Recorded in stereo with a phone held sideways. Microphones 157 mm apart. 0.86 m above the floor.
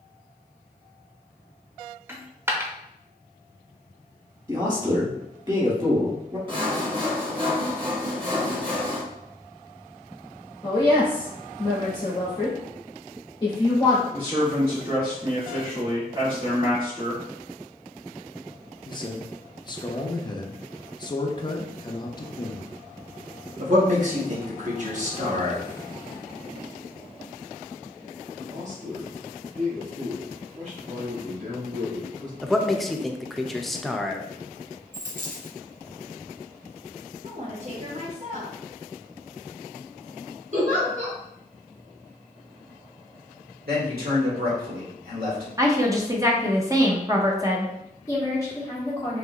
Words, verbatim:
The ostler, being a fool... Oh yes, murmured Sir Wilfrid. If you want... The servants addressed me officially as their master. He said, scar on the head, sword cut, and optic wound. But what makes you think the creature's scarred? The ostler, being a fool, rushed violently down the road. But what makes you think the creature's starved? I want to take her myself. Then he turned abruptly and left. I feel just exactly the same, Robert said. He emerged behind the corner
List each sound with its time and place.
2.1 s a dropped coin: 15° right (ahead or behind), 0.8 m
4.5 s a man speaking: 25° right (ahead or behind), 2.5 m
6.5 s sawing: 35° right (ahead or behind), 1.4 m
10.6 s a woman speaking: 25° left (ahead or behind), 1.5 m
14.1 s a man speaking: 20° right (ahead or behind), 1.6 m
18.9 s a man speaking: 30° left (ahead or behind), 0.7 m
23.6 s a man speaking: 50° right (ahead or behind), 1.2 m
28.4 s a man speaking: 50° right (ahead or behind), 2 m
32.4 s a man speaking: centre (ahead or behind), 0.5 m
34.9 s a dropped coin: 65° right (ahead or behind), 1.9 m
37.2 s a woman speaking: 50° right (ahead or behind), 1.4 m
40.5 s a giggle: 55° right (ahead or behind), 1.8 m
43.6 s a man speaking: 80° right, 2 m
45.6 s a woman speaking: 20° right (ahead or behind), 0.8 m
48.1 s a woman speaking: 20° left (ahead or behind), 1.7 m